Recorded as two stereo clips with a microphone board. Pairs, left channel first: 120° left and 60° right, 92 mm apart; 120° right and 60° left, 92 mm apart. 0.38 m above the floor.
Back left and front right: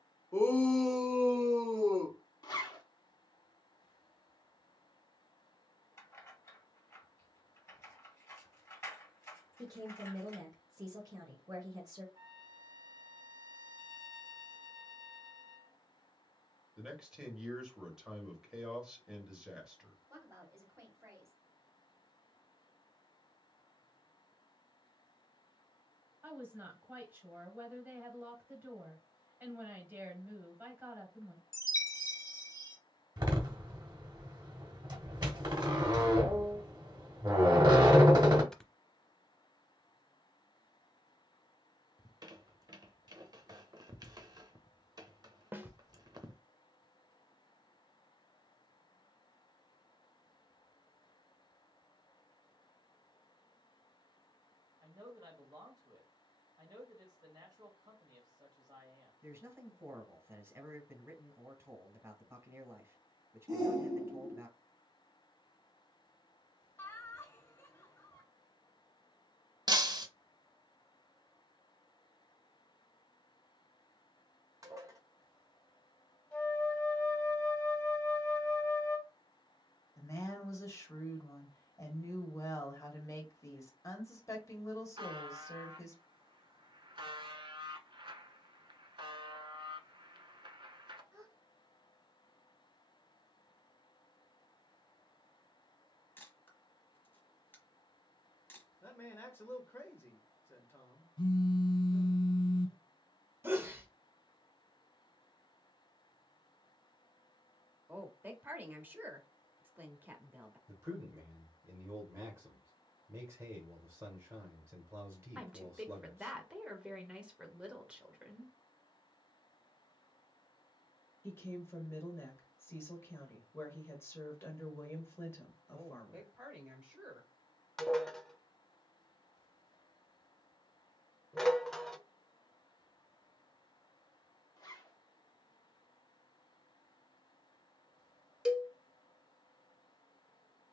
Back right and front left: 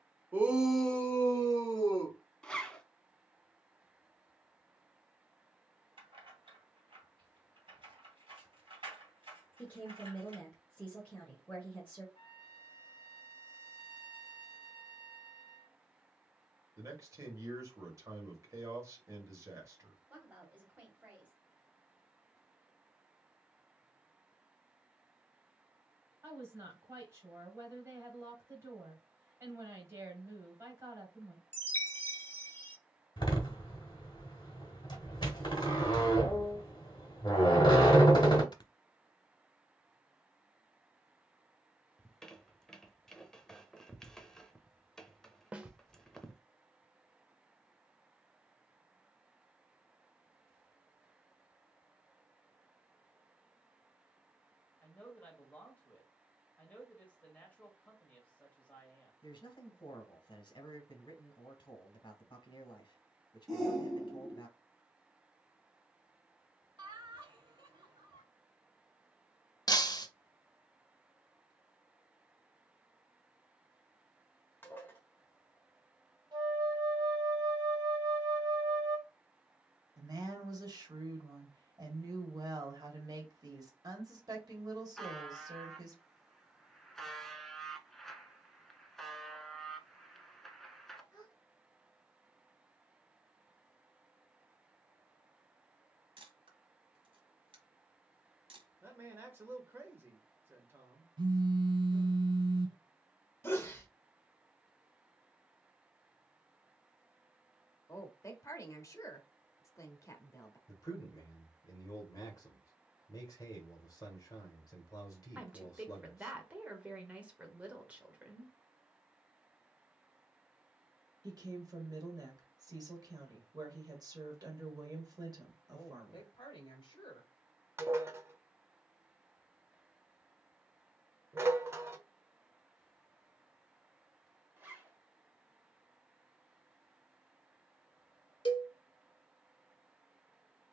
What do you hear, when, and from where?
0.3 s a shout: 105° left, 0.9 m; by 2.1 s 85° right, 1.4 m
2.4 s a zipper: 160° left, 0.6 m
6.0 s keys jangling: 60° left, 2 m
9.6 s a woman speaking: 50° right, 1.3 m
12.2 s a trumpet: 100° right, 0.8 m
16.8 s a man speaking: 20° left, 1.5 m
20.1 s a woman speaking: 10° right, 1.7 m
26.2 s a woman speaking: 5° left, 1.9 m
31.5 s a chime: 170° left, 0.9 m
33.2 s a door slam: 90° right, 1.9 m
38.5 s snoring: 155° right, 0.6 m
42.0 s a squeak: 40° right, 0.6 m
45.5 s a snare drum: 10° right, 0.6 m
54.8 s a man speaking: 55° right, 1.7 m
59.2 s a man speaking: 110° right, 1.6 m
63.5 s a shout: 30° right, 1.8 m
66.8 s laughter: 60° left, 2 m
69.7 s breaking glass: 85° right, 0.5 m
74.6 s dishes clattering: 65° right, 0.9 m
76.3 s a flute: 45° left, 1.4 m
80.0 s a woman speaking: 80° left, 1.5 m
85.0 s a buzzer: 35° right, 0.7 m
91.1 s a gasp: 85° right, 2 m
96.2 s a camera shutter: 55° left, 1.2 m
98.8 s a man speaking: 90° left, 1.3 m
101.2 s a phone buzzing: 90° left, 0.8 m
103.4 s a sneeze: 90° right, 1.1 m
107.9 s a woman speaking: 110° right, 1.0 m
110.7 s a man speaking: 100° right, 1.5 m
115.3 s a woman speaking: 5° left, 1.0 m
121.2 s a woman speaking: 70° left, 1.5 m
125.7 s a woman speaking: 115° right, 1.3 m
127.8 s dishes clattering: 40° left, 0.5 m
134.6 s a zipper: 120° left, 0.9 m
138.4 s a cowbell: 140° right, 0.7 m